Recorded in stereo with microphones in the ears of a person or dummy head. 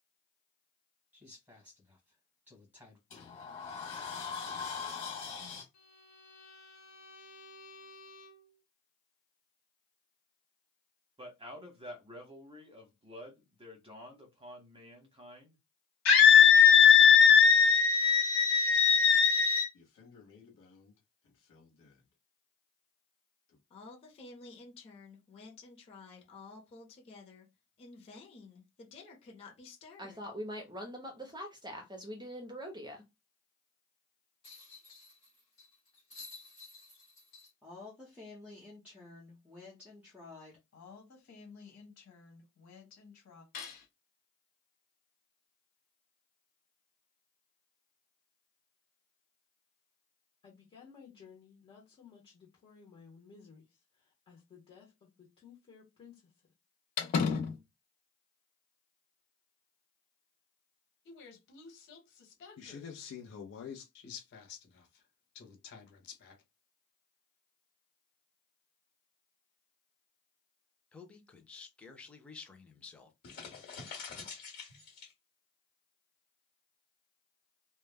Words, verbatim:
She's fast enough till the tide. But out of that revelry of blood there dawned upon mankind the offender made a bound and fell dead. The... All the family in turn went and tried, all pulled together. In vain. The dinner could not be stirred. I thought we might run them up the Flagstaff as we did in Barodia. All the family in turn went and tried. All the family in turn went and tried. I began my journey not so much deploring my own miseries as the death of the two fair princesses. He wears blue silk suspenders. You should have seen how wise. She's fast enough till the tide runs back. Toby could scarcely restrain himself.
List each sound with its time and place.
1.1 s a man speaking: 10° right (ahead or behind), 1.1 m
3.1 s a sliding door: 35° left (ahead or behind), 1.6 m
5.7 s a violin: 75° left (ahead or behind), 0.9 m
11.2 s a man speaking: 30° right (ahead or behind), 0.8 m
16.1 s a scream: 70° left (ahead or behind), 1.4 m
19.7 s a man speaking: 75° left (ahead or behind), 1.1 m
23.7 s a woman speaking: 30° left (ahead or behind), 0.8 m
30.0 s a woman speaking: 25° right (ahead or behind), 0.6 m
34.4 s a rattle: 20° left (ahead or behind), 0.7 m
37.6 s a woman speaking: 10° right (ahead or behind), 0.7 m
40.7 s a woman speaking: 65° left (ahead or behind), 1.4 m
43.5 s cutlery clinking: 50° left (ahead or behind), 0.8 m
50.4 s a woman speaking: 25° left (ahead or behind), 0.8 m
57.0 s a door slam: 50° left (ahead or behind), 0.8 m
61.0 s a woman speaking: 65° left (ahead or behind), 1.1 m
62.6 s a man speaking: 65° left (ahead or behind), 0.6 m
64.0 s a man speaking: 60° left (ahead or behind), 1.2 m
70.9 s a man speaking: 5° left (ahead or behind), 0.5 m
73.2 s crumpling: 45° left (ahead or behind), 1.4 m